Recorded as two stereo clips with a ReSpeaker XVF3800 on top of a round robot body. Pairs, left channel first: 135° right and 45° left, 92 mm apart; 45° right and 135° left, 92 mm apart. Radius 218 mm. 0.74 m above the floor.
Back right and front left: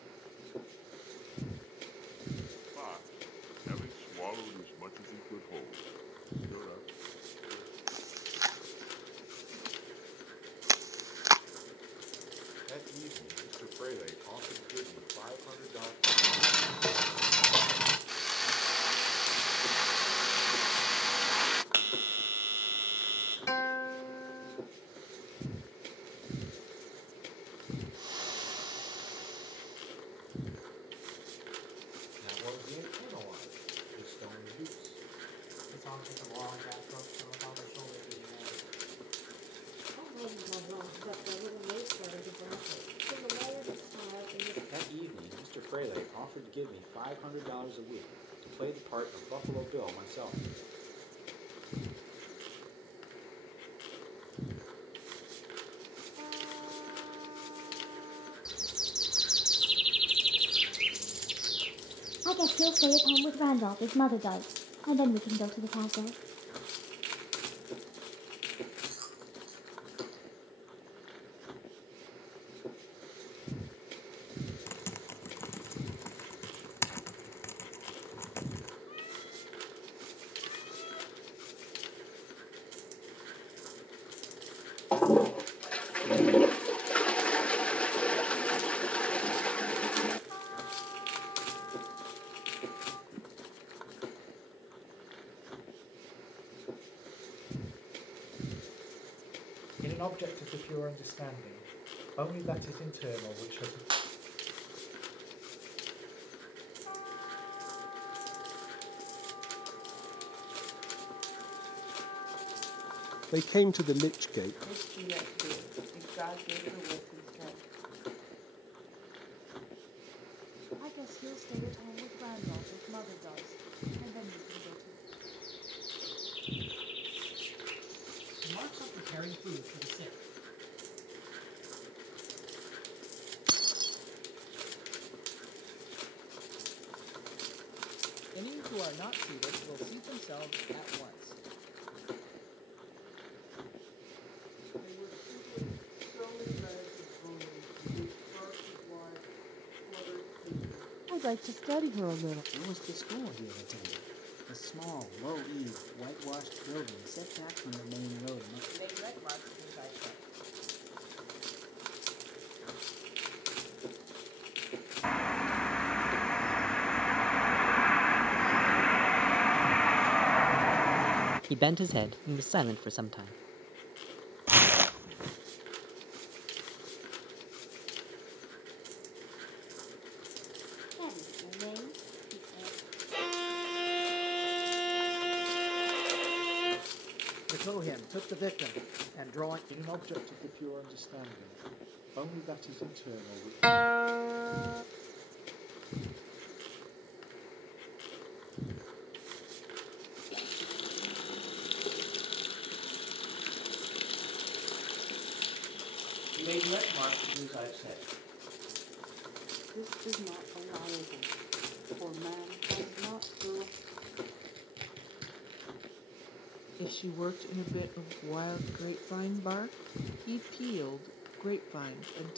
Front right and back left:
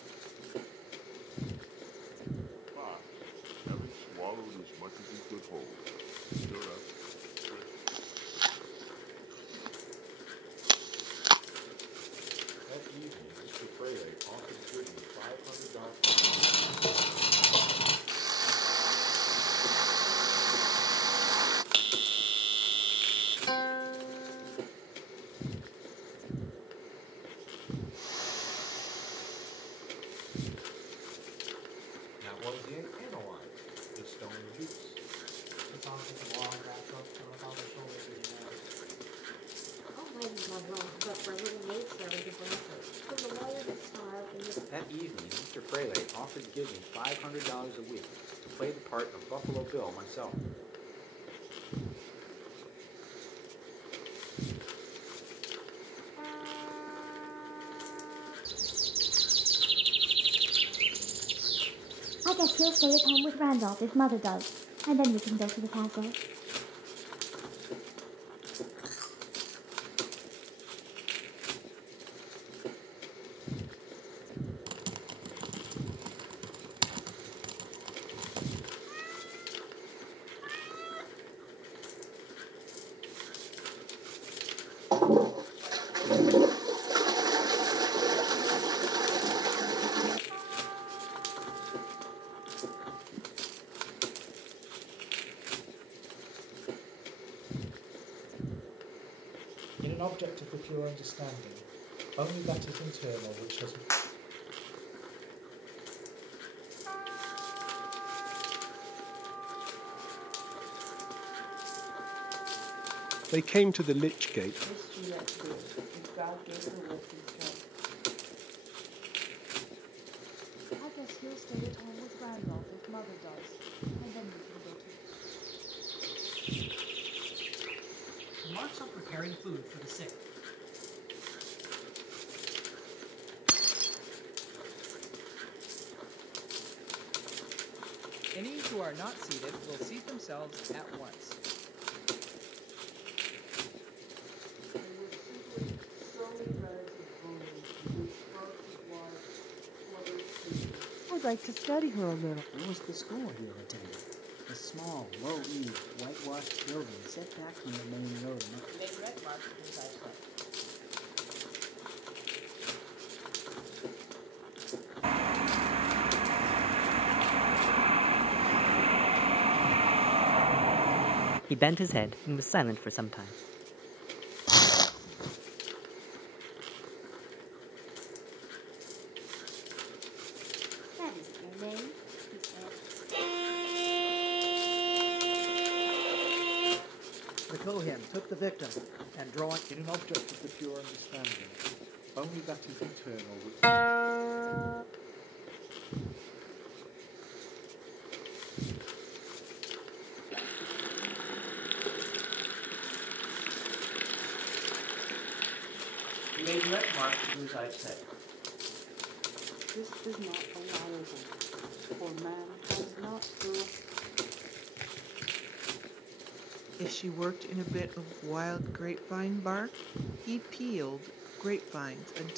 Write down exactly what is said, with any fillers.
five. Nevin swallowed as much as he could hold. He stood up. That evening, Mister Fraley offered Goodman five hundred dollars. Now, what was being analyzed? The stone abuse. The sergeant of law got drugs from about the shoulder of the united. Oh, ladies, my drugs, but the little maid started to burn her. From the way we style in this... That evening, Mister Fraley offered Goodman five hundred dollars a week to play the part of Buffalo Bill myself. I guess she'll stay at home with Randolph as Mother does, and then we can go to the castle. In an object of the pure understanding, only that is internal which has... They came to the Lich Gate. This Jeanette did, if God gave her what's his head. I guess he'll stay at home with Randolph if Mother does, and then we can go to... The marks on preparing food for the sick. Any who are not seated will seat themselves at once. There were simply so many bags of bones in which sparks of light fluttered faintly. I'd like to study her a little. Where was the school he had attended? A small, low-eaved, whitewashed building set back from the main road among... Majorette marks do as I say. He bent his head and was silent for some time. That isn't your name, he said. The Kohen took the victim and drawing... In an object of the pure understanding, only that is internal which... He made direct marks to do as I've said. This is not allowable, for man has not the right... If she worked in a bit of wild grapevine bark, he peeled grapevines until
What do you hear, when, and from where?
2.8 s a man speaking: 120° left, 3 m; by 7.8 s 105° right, 2.5 m
7.9 s chewing: 100° left, 0.6 m
12.7 s a man speaking: 140° left, 4 m
16.0 s dripping: 55° right, 2.0 m
18.1 s sawing: 135° left, 0.6 m
21.7 s a bell: 110° left, 1.2 m
23.5 s a guitar: 80° right, 2 m
27.9 s frying: 5° left, 7 m
32.2 s a man speaking: 35° left, 4.5 m
35.7 s a man speaking: 170° left, 8 m
40.0 s a woman speaking: 45° left, 9.5 m
44.7 s a man speaking: 30° left, 3.5 m
56.1 s a trumpet: 25° left, 8 m
58.5 s a bird: 130° left, 0.9 m
62.2 s a woman speaking: 165° right, 2 m
68.8 s chewing: 30° left, 6.5 m
74.7 s typing on a keyboard: 165° left, 1.3 m
78.9 s a cat meowing: 140° right, 1.2 m
84.9 s a toilet flushing: 150° left, 1.0 m
90.3 s a trumpet: 170° left, 1.5 m
93.1 s a thud: 110° left, 1.0 m
99.8 s a man speaking: 155° left, 4 m
103.9 s a clap: 15° left, 1.3 m
106.8 s a trumpet: 125° right, 1.5 m
113.3 s a man speaking: 120° right, 0.7 m
114.7 s a woman speaking: 145° left, 6 m
120.8 s a woman speaking: 5° right, 2 m
125.1 s a bird: 150° right, 5.5 m
128.4 s a man speaking: 40° left, 9 m
133.5 s keys jangling: 60° left, 0.6 m
138.3 s a woman speaking: 135° right, 1.6 m
144.8 s a woman speaking: 165° right, 9 m
151.1 s a woman speaking: 10° left, 0.6 m
152.5 s a man speaking: 90° right, 1.7 m
158.7 s a man speaking: 100° left, 4.5 m
165.0 s a bird: 145° left, 0.5 m
171.5 s a man speaking: 20° left, 0.5 m
174.5 s tearing paper: 15° right, 0.9 m
181.0 s a woman speaking: 165° right, 2.5 m
183.1 s a violin: 135° left, 3.5 m
187.5 s a man speaking: 95° right, 1.6 m
189.7 s a man speaking: 65° left, 2 m
193.6 s a guitar: 10° right, 0.8 m
200.3 s a running tap: 115° right, 0.6 m
206.4 s a man speaking: 45° left, 7 m
209.7 s a woman speaking: 90° left, 2.5 m
212.7 s crushing: 20° left, 5.5 m
216.8 s a woman speaking: 135° right, 1.3 m